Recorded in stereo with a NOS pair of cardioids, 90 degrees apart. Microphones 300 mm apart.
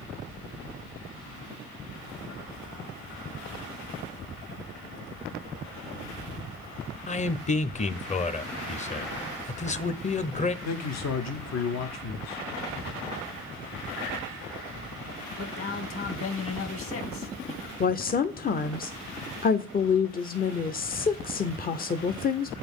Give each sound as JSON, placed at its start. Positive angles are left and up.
{"t": 7.1, "sound": "a man speaking", "azimuth_deg": 25, "distance_m": 0.8}
{"t": 10.7, "sound": "a man speaking", "azimuth_deg": 55, "distance_m": 0.9}
{"t": 15.4, "sound": "a man speaking", "azimuth_deg": 45, "distance_m": 2.0}
{"t": 17.8, "sound": "a woman speaking", "azimuth_deg": 30, "distance_m": 0.7}